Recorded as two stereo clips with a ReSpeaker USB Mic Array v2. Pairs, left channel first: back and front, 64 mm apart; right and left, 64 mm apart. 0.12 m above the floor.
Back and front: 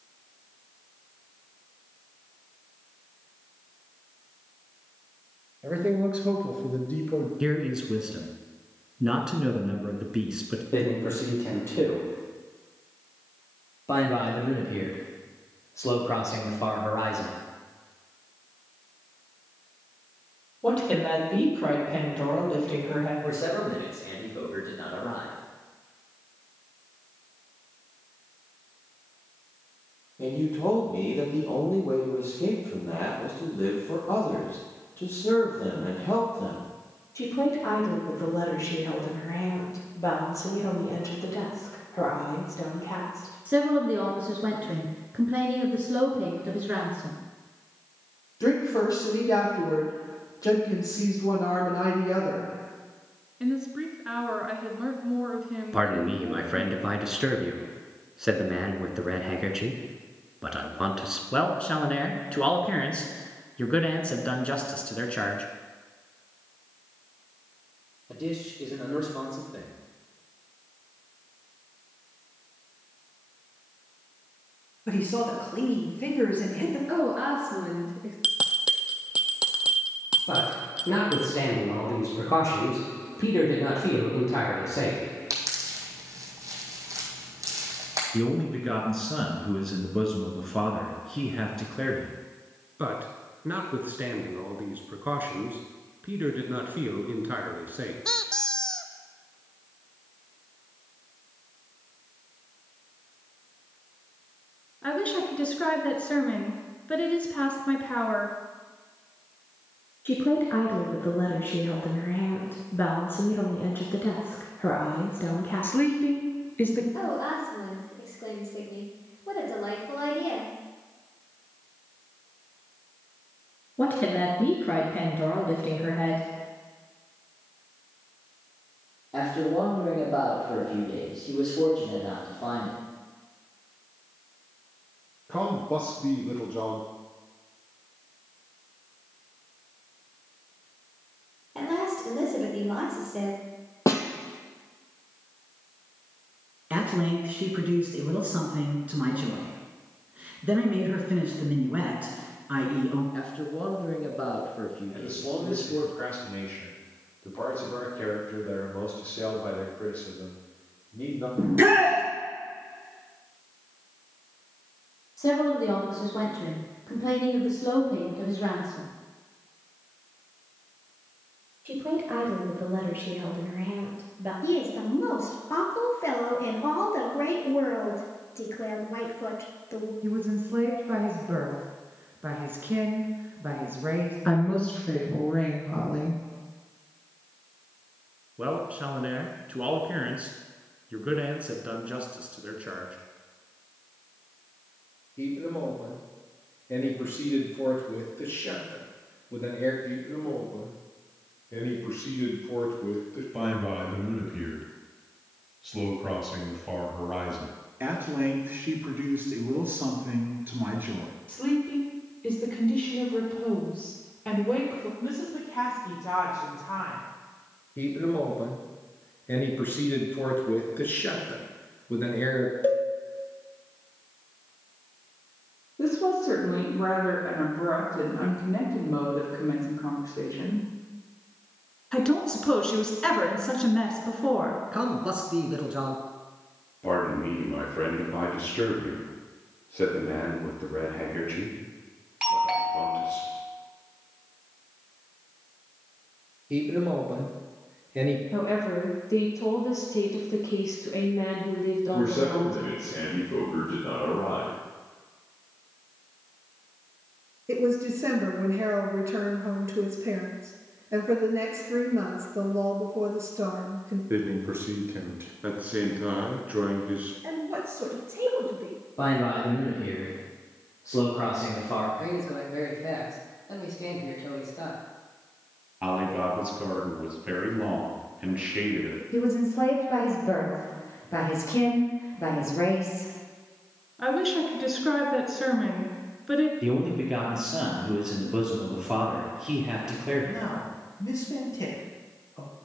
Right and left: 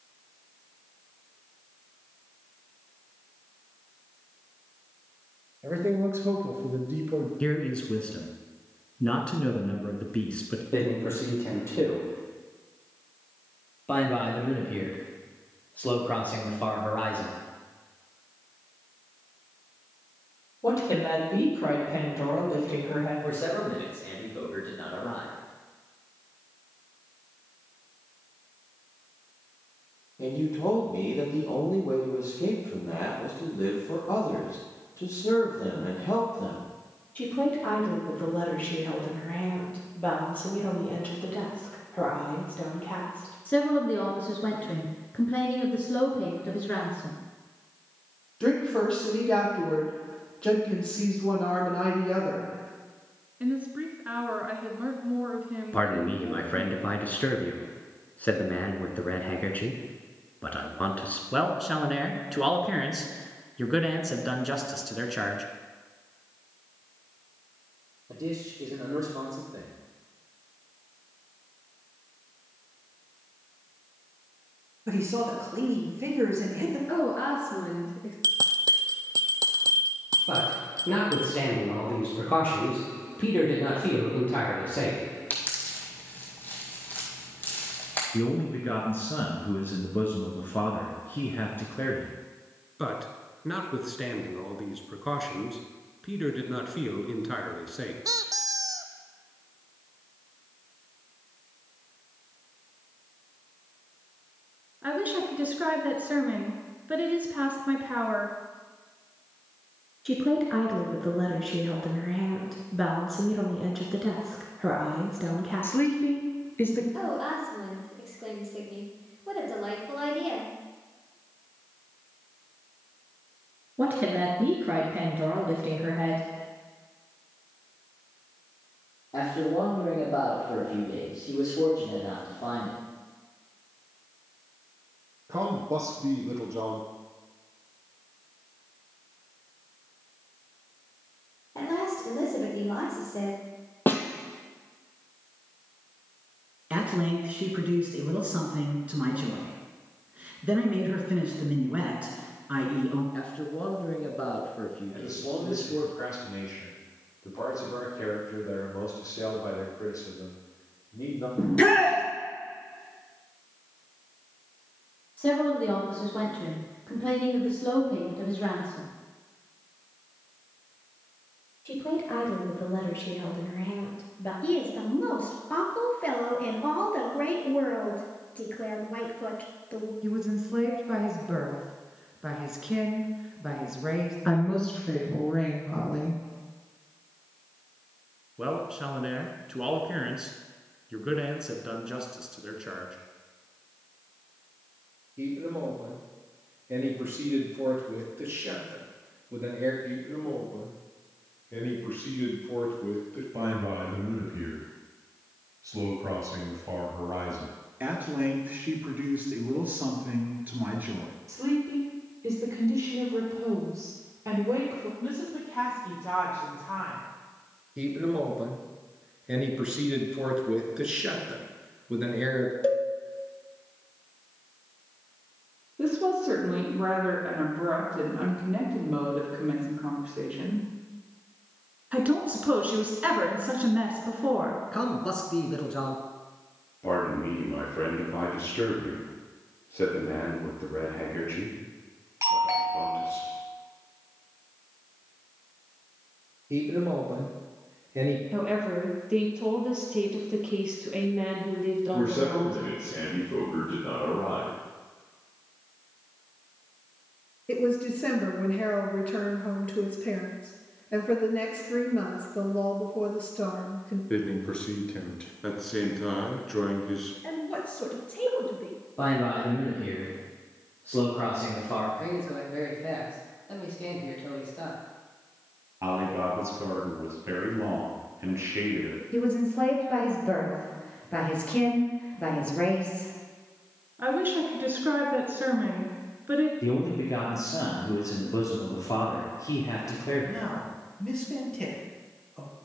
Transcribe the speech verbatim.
Everything looks hopeful for the depot. Here is wisdom, not to know the number of the beast, but bidding for C ten two. By and by, the moon appeared, slow crossing the far horizon. What can that be? Cried Pandora, lifting her head. For several minutes, Auntie Boger did not arrive. And you told me that the only way to escape from that was to live for others, to serve them and help them. She played idly with the letter she held in her hand, balancing it on the edge of the desk, her eyes downcast. Several of the officers went to him, complaining of the slow payment of his ransom. Drink first and eat afterward. Jenkins seized one arm and I the other. In this brief hour I had learnt more of him. Pardon me, my friend, if I disturb you, said the man with the red handkerchief. But I want to... Well, Challoner, to all appearance, your good aunts have done justice to their charge. A dish is an unresponsive thing. But he saw the clinging fingers and hit the... Oh, Asmund. But, notwithstanding all these precautions, Peter did not feel entirely safe. The only begotten Son who is in the bosom of the Father, he hath declared him. But, notwithstanding all these precautions, Peter did not feel entirely safe. I wish I could describe that sermon, but it is past my power. She played idly with the letter she held in her hand, balancing it on the edge of the desk, her eyes downcast. Sleeping is the... Oh, Asmund, exclaimed Signy. What a delightful idea. What can that be? Cried Pandora, lifting her head. After wandering about for a few days, he was fortunate enough to find it. Come, Busby, Little John. At last, Elizabeth Eliza said. At length, she produced a little something to my joy. Then I made her finish the minuet, that is, after wandering about for a few days. And the slowness for procrastination, the parts of our character that are most assailed by their criticism, need not... Several of the officers went to him, complaining of the slow payment of his ransom. She played idly with the letter she held in her hand. But he is the most awful fellow in all the great world, declared Whitefoot. The... He was enslaved by his birth, by his kin, by his race. A most faithful ring, Polly. Well, Challoner, to all appearance, your good aunts have done justice to their charge. Keep them open. And he proceeded forthwith to shut them with an air. Keep them open. And he proceeded forthwith to... By and by the moon appeared, slow crossing the far horizon. At length she produced a little something to my joy. Sleeping is the condition of repose, and wakeful... Missus McCaskey dodged in time. Keep them open. And he proceeded forthwith to shut them with an air. This was certainly rather an abrupt and unconnected mode of commencing conversation. I don't suppose she was ever in such a mess before. Come, Busby, Little John. Pardon me, my friend, if I disturb you, said the man with the red handkerchief. But I want to... Keep them open. Any... However, they told the state of the case to a man who lived on... For several minutes, Auntie Boger did not arrive. It was December when Harold returned home to his parents, and for the next three months the lull before the storm... Bidding for C ten two. At the same time, enjoying his... And what sort of table do they... By and by the moon appeared, slow crossing the far... Train is going very fast. Let me stand here till we stop. Ali Baba's garden was very long and shaded. He was enslaved by his birth, by his kin, by his race. I wish I could describe that sermon, but it... The only begotten Son who is in the bosom of the Father, he hath declared him. Now, Miss Van Tick,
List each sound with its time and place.
5.6 s a man speaking: 45° left, 2 m; by 7.3 s 150° left, 1.7 m
7.4 s a man speaking: 60° right, 1.1 m
10.7 s a man speaking: 135° right, 3.5 m
13.9 s a man speaking: 150° right, 2.5 m
20.6 s a woman speaking: 110° right, 4 m
23.2 s a man speaking: 150° right, 4 m
30.2 s a man speaking: 125° right, 3.5 m
37.1 s a woman speaking: 155° right, 4 m
43.5 s a woman speaking: 45° right, 1.5 m
48.4 s a woman speaking: 165° right, 3.5 m
53.4 s a woman speaking: 65° left, 1.1 m
55.7 s a man speaking: 75° right, 1.1 m
61.3 s a man speaking: straight behind, 1.1 m
68.1 s a man speaking: 90° left, 2.5 m
74.9 s a woman speaking: 120° left, 2.5 m
76.9 s a woman speaking: 65° right, 1.6 m
78.2 s a bell: 75° left, 0.8 m
80.3 s a man speaking: 150° right, 3 m
85.3 s a pop: 30° right, 1.8 m
88.1 s a man speaking: 100° right, 1.3 m
92.8 s a man speaking: straight ahead, 1.2 m
98.0 s a squeak: 100° left, 0.5 m
104.8 s a woman speaking: 130° left, 1.3 m
110.0 s a woman speaking: straight behind, 1.2 m
115.6 s a woman speaking: 130° right, 1.6 m
116.9 s a woman speaking: straight behind, 4 m
123.8 s a woman speaking: 135° left, 1.6 m
129.1 s a man speaking: 115° right, 4 m
135.3 s a man speaking: 115° left, 1.8 m
141.6 s a woman speaking: 90° right, 3 m
143.9 s a snare drum: 145° right, 0.9 m
146.7 s a man speaking: 40° left, 1.7 m
153.1 s a man speaking: 130° right, 1.1 m
154.9 s a man speaking: 115° right, 4 m
161.4 s a shout: 30° right, 1.6 m
165.2 s a woman speaking: 160° right, 3.5 m
171.7 s a woman speaking: 50° right, 3 m
174.4 s a woman speaking: 150° right, 1.9 m
180.0 s a woman speaking: 15° left, 1.6 m
184.2 s a woman speaking: 145° right, 1.4 m
188.4 s a man speaking: 25° left, 1.3 m
195.2 s a man speaking: 140° left, 2.5 m
199.8 s a man speaking: 145° right, 3 m
203.3 s a man speaking: 95° left, 3.5 m
207.8 s a man speaking: 40° left, 1.9 m
211.3 s a woman speaking: 110° left, 3 m
215.0 s a woman speaking: 150° right, 4.5 m
217.8 s a man speaking: 160° left, 1.7 m
222.6 s a cowbell: 150° right, 0.8 m
225.8 s a woman speaking: 165° left, 3 m
231.9 s a woman speaking: 115° left, 1.6 m
234.7 s a man speaking: 40° right, 1.1 m
236.8 s a man speaking: 130° right, 3 m
242.2 s a doorbell: 70° left, 2.5 m
246.5 s a man speaking: 70° left, 2 m
248.3 s a woman speaking: 165° left, 2.5 m
251.9 s a man speaking: 145° right, 4.5 m
257.5 s a woman speaking: 25° right, 2 m
264.1 s a man speaking: 25° right, 1.5 m
265.4 s a man speaking: 10° right, 1.3 m
267.2 s a woman speaking: 30° right, 2 m
269.0 s a man speaking: 150° right, 4 m
272.0 s a man speaking: 160° right, 4 m
275.8 s a man speaking: 65° left, 2.5 m
279.1 s a woman speaking: 155° right, 2.5 m
284.0 s a woman speaking: 85° left, 1.6 m
286.6 s a man speaking: 80° right, 2.5 m
290.3 s a man speaking: 165° right, 3.5 m